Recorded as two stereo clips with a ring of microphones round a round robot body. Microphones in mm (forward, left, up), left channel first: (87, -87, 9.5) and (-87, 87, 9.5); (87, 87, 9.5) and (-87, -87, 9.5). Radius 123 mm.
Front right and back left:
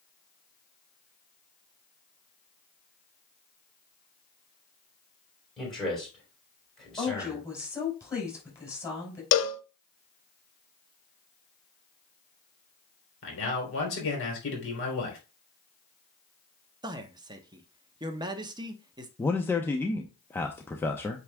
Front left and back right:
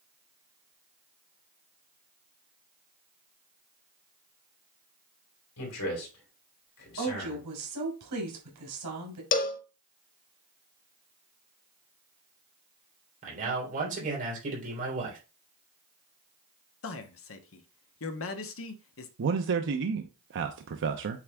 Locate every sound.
5.6 s a man speaking: 45° left, 3.5 m
7.0 s a woman speaking: 120° right, 3.5 m
9.3 s a cowbell: 10° right, 0.9 m
13.2 s a man speaking: 80° right, 3.5 m
16.8 s a man speaking: 65° left, 1.0 m
19.2 s a man speaking: 125° right, 0.6 m